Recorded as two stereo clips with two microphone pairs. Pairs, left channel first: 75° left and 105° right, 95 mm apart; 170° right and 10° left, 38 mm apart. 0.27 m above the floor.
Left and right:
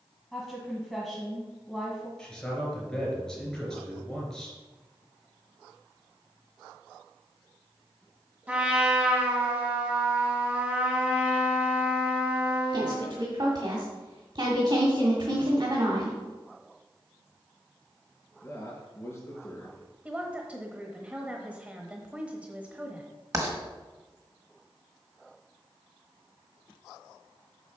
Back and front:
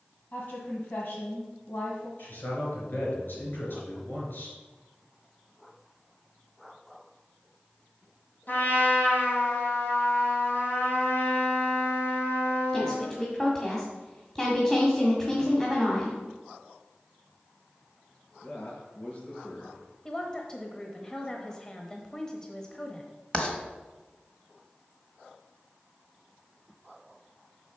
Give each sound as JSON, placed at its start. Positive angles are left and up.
{"t": 0.3, "sound": "a woman speaking", "azimuth_deg": 165, "distance_m": 1.6}
{"t": 2.2, "sound": "a man speaking", "azimuth_deg": 160, "distance_m": 3.5}
{"t": 8.5, "sound": "a trumpet", "azimuth_deg": -170, "distance_m": 2.0}
{"t": 12.7, "sound": "a woman speaking", "azimuth_deg": -100, "distance_m": 1.7}
{"t": 18.4, "sound": "a man speaking", "azimuth_deg": 135, "distance_m": 3.0}
{"t": 20.1, "sound": "a woman speaking", "azimuth_deg": -140, "distance_m": 1.0}
{"t": 23.3, "sound": "writing", "azimuth_deg": -130, "distance_m": 1.4}